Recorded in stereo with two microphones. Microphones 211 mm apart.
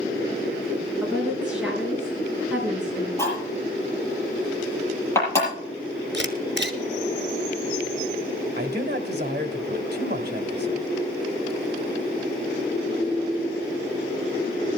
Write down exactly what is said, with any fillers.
Above its shadows, heaven stood. I do not desire to put too much emphasis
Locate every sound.
1.0 s a woman speaking: 5° right (ahead or behind), 5.5 m
3.2 s cutlery clinking: 15° left (ahead or behind), 7 m
6.1 s a camera shutter: 65° right (ahead or behind), 1.6 m
8.6 s a man speaking: 50° right (ahead or behind), 1.6 m